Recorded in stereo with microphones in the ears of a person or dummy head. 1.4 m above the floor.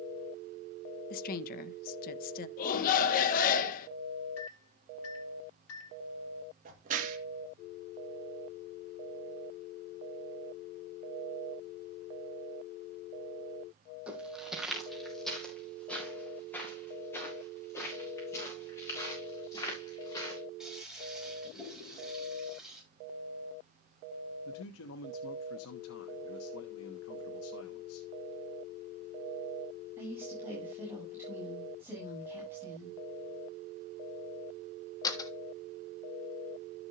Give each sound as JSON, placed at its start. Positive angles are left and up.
{"t": 1.1, "sound": "a woman speaking", "side_deg": 50, "distance_m": 0.9}
{"t": 2.6, "sound": "a shout", "side_deg": 50, "distance_m": 0.9}
{"t": 4.4, "sound": "a microwave", "side_deg": 70, "distance_m": 1.3}
{"t": 6.7, "sound": "a crack", "side_deg": -50, "distance_m": 2.0}
{"t": 14.1, "sound": "footsteps", "side_deg": -5, "distance_m": 3.5}
{"t": 20.6, "sound": "a toilet flushing", "side_deg": -5, "distance_m": 6.0}
{"t": 24.4, "sound": "a man speaking", "side_deg": 80, "distance_m": 1.0}
{"t": 30.0, "sound": "a woman speaking", "side_deg": -15, "distance_m": 8.0}
{"t": 35.0, "sound": "a door slam", "side_deg": 20, "distance_m": 1.3}